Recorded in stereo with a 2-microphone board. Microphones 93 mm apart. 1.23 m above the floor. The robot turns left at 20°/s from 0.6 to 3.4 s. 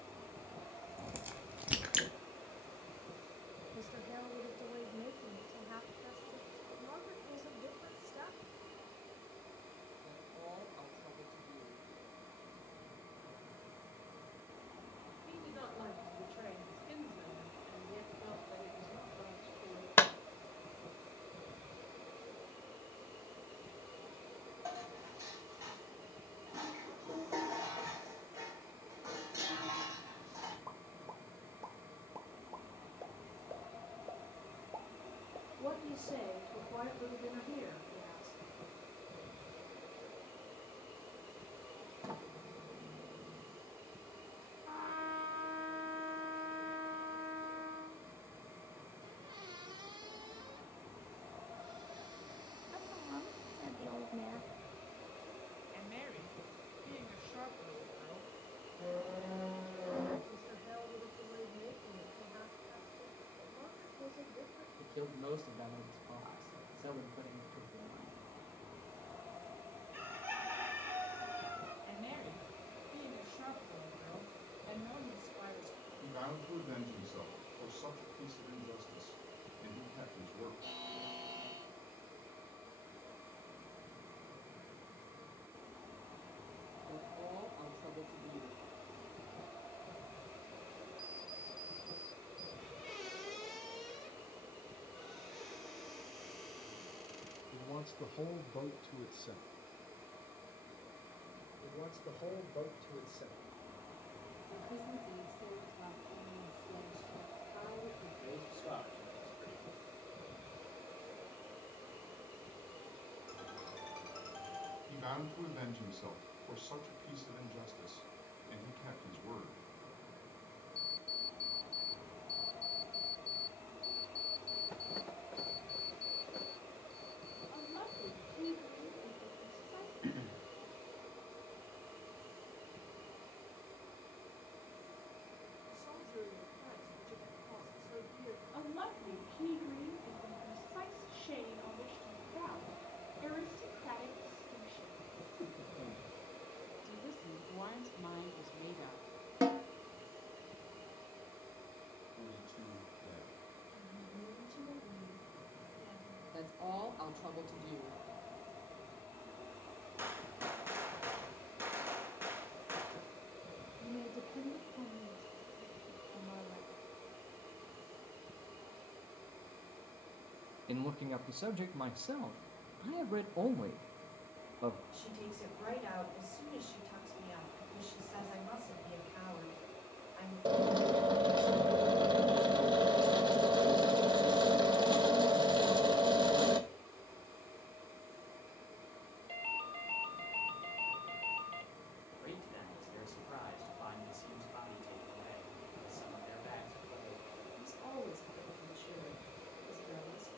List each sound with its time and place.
0.9 s a crack: 30° right (ahead or behind), 0.8 m; by 2.1 s 10° right (ahead or behind), 0.8 m
3.8 s a woman speaking: 35° right (ahead or behind), 1.1 m
10.0 s a woman speaking: 55° right (ahead or behind), 1.1 m
15.3 s a woman speaking: 10° left (ahead or behind), 4 m
20.0 s a clap: 25° left (ahead or behind), 0.5 m
24.6 s dishes clattering: 35° right (ahead or behind), 1.7 m
30.7 s a pop: 35° right (ahead or behind), 1.1 m
35.6 s a woman speaking: 10° left (ahead or behind), 3 m
42.0 s a sliding door: 40° right (ahead or behind), 1.0 m
44.6 s a trumpet: 60° right (ahead or behind), 2.5 m
49.0 s a squeak: 50° right (ahead or behind), 0.6 m
52.7 s a woman speaking: 15° right (ahead or behind), 0.8 m
55.7 s a woman speaking: 10° right (ahead or behind), 0.9 m
58.8 s a squeak: 5° right (ahead or behind), 0.9 m
60.3 s a woman speaking: 25° right (ahead or behind), 1.0 m
64.8 s a man speaking: 60° right (ahead or behind), 1.6 m
69.9 s a bird: 25° right (ahead or behind), 1.1 m
71.8 s a woman speaking: 55° right (ahead or behind), 2.5 m
76.0 s a man speaking: 45° right (ahead or behind), 2.5 m
80.6 s a buzzer: 45° right (ahead or behind), 1.6 m
86.9 s a woman speaking: 80° right, 1.5 m
91.0 s an alarm clock: centre (ahead or behind), 4.5 m
92.6 s a squeak: centre (ahead or behind), 1.5 m
97.5 s a man speaking: 60° left (ahead or behind), 0.7 m
101.6 s a man speaking: 55° left (ahead or behind), 1.4 m
104.5 s a woman speaking: 60° left (ahead or behind), 3 m
108.2 s a man speaking: 15° left (ahead or behind), 3 m
113.3 s a ringtone: 10° right (ahead or behind), 3 m
114.9 s a man speaking: 60° right (ahead or behind), 1.9 m
120.8 s an alarm clock: 10° left (ahead or behind), 0.5 m
127.5 s a woman speaking: 45° left (ahead or behind), 1.4 m
130.0 s throat clearing: 50° right (ahead or behind), 0.8 m
135.7 s a woman speaking: 40° right (ahead or behind), 2.5 m
138.5 s a woman speaking: 10° left (ahead or behind), 3.5 m
145.1 s laughter: 60° left (ahead or behind), 2.5 m
146.8 s a woman speaking: 40° left (ahead or behind), 0.9 m
149.4 s a snare drum: 40° right (ahead or behind), 1.1 m
152.2 s a man speaking: 55° left (ahead or behind), 1.4 m
153.7 s a woman speaking: 10° right (ahead or behind), 3.5 m
156.3 s a woman speaking: 60° right (ahead or behind), 1.4 m
160.0 s a gunshot: 25° right (ahead or behind), 0.6 m
163.8 s a woman speaking: 5° left (ahead or behind), 1.3 m
170.7 s a man speaking: 75° right (ahead or behind), 0.7 m
174.9 s a woman speaking: 10° right (ahead or behind), 3.5 m
180.4 s a drill: 55° right (ahead or behind), 0.8 m
189.3 s a ringtone: 65° right (ahead or behind), 1.2 m
192.2 s a man speaking: 35° left (ahead or behind), 2.5 m
197.6 s a woman speaking: 30° left (ahead or behind), 2.5 m